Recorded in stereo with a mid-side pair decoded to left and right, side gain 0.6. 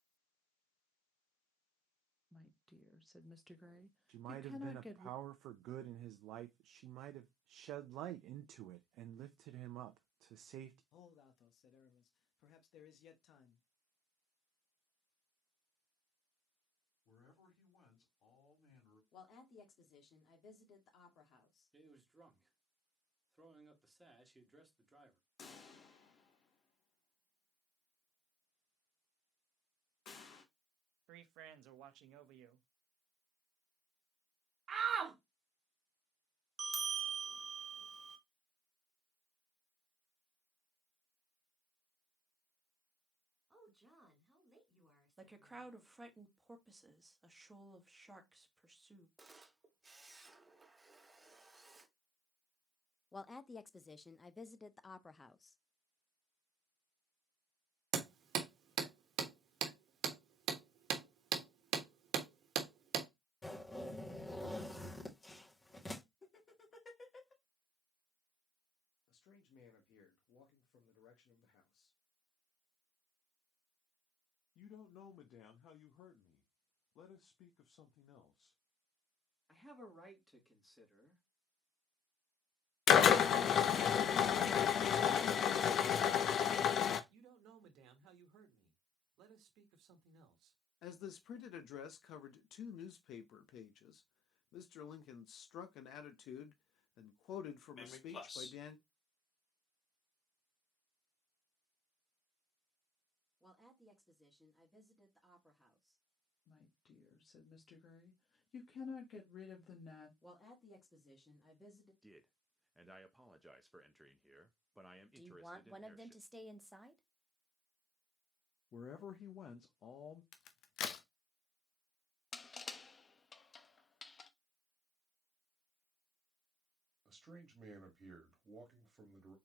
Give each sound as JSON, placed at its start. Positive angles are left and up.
{"t": 2.3, "sound": "a woman speaking", "azimuth_deg": 5, "distance_m": 1.1}
{"t": 4.1, "sound": "a man speaking", "azimuth_deg": -65, "distance_m": 0.5}
{"t": 10.9, "sound": "a man speaking", "azimuth_deg": 60, "distance_m": 1.0}
{"t": 17.1, "sound": "a man speaking", "azimuth_deg": 50, "distance_m": 3.0}
{"t": 19.1, "sound": "a woman speaking", "azimuth_deg": 60, "distance_m": 1.9}
{"t": 21.7, "sound": "a man speaking", "azimuth_deg": -10, "distance_m": 1.8}
{"t": 25.4, "sound": "a pop", "azimuth_deg": 60, "distance_m": 1.9}
{"t": 31.1, "sound": "a man speaking", "azimuth_deg": -70, "distance_m": 0.8}
{"t": 34.7, "sound": "a shout", "azimuth_deg": -40, "distance_m": 1.2}
{"t": 36.6, "sound": "a bell", "azimuth_deg": -35, "distance_m": 1.4}
{"t": 43.5, "sound": "a woman speaking", "azimuth_deg": -5, "distance_m": 3.0}
{"t": 45.2, "sound": "a woman speaking", "azimuth_deg": -10, "distance_m": 1.5}
{"t": 49.2, "sound": "a camera shutter", "azimuth_deg": -15, "distance_m": 1.1}
{"t": 53.1, "sound": "a woman speaking", "azimuth_deg": 20, "distance_m": 0.6}
{"t": 57.9, "sound": "hammering", "azimuth_deg": -60, "distance_m": 1.2}
{"t": 63.4, "sound": "a zipper", "azimuth_deg": 25, "distance_m": 2.0}
{"t": 66.2, "sound": "laughter", "azimuth_deg": 30, "distance_m": 1.9}
{"t": 69.1, "sound": "a man speaking", "azimuth_deg": 65, "distance_m": 1.4}
{"t": 74.5, "sound": "a man speaking", "azimuth_deg": 60, "distance_m": 0.9}
{"t": 79.5, "sound": "a man speaking", "azimuth_deg": 10, "distance_m": 2.5}
{"t": 82.9, "sound": "a drill", "azimuth_deg": 50, "distance_m": 0.8}
{"t": 87.1, "sound": "a man speaking", "azimuth_deg": -65, "distance_m": 1.2}
{"t": 90.8, "sound": "a man speaking", "azimuth_deg": 60, "distance_m": 0.7}
{"t": 97.8, "sound": "a man speaking", "azimuth_deg": 40, "distance_m": 2.0}
{"t": 103.4, "sound": "a woman speaking", "azimuth_deg": 10, "distance_m": 2.0}
{"t": 106.5, "sound": "a woman speaking", "azimuth_deg": 55, "distance_m": 1.2}
{"t": 110.2, "sound": "a woman speaking", "azimuth_deg": 25, "distance_m": 1.6}
{"t": 112.0, "sound": "a man speaking", "azimuth_deg": -5, "distance_m": 0.6}
{"t": 115.2, "sound": "a woman speaking", "azimuth_deg": -5, "distance_m": 1.0}
{"t": 118.7, "sound": "a man speaking", "azimuth_deg": 50, "distance_m": 0.8}
{"t": 120.3, "sound": "a crack", "azimuth_deg": 65, "distance_m": 0.8}
{"t": 122.3, "sound": "crushing", "azimuth_deg": 30, "distance_m": 0.9}
{"t": 127.0, "sound": "a man speaking", "azimuth_deg": -30, "distance_m": 1.7}